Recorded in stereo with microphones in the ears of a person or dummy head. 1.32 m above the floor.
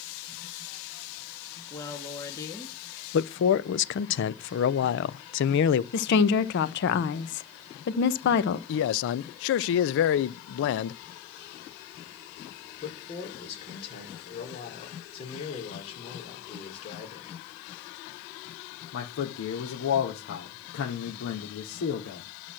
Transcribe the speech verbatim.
Well, Laura dear. But Fort was content for a while to merely... The stranger dropped her eyes. But Miss Beidle... Yes, I'm sure she is very bland. But Fort was content for a while to merely watch Mona, who was driving. My footgear was of walrus hide, cunningly blended with seal gum.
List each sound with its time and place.
1.7 s a woman speaking: 15° left (ahead or behind), 2.5 m
3.1 s a man speaking: 55° left (ahead or behind), 0.8 m
5.9 s a woman speaking: 55° left (ahead or behind), 1.2 m
8.7 s a man speaking: 70° left (ahead or behind), 0.7 m
12.8 s a man speaking: 35° left (ahead or behind), 5 m
18.9 s a man speaking: 80° left, 3 m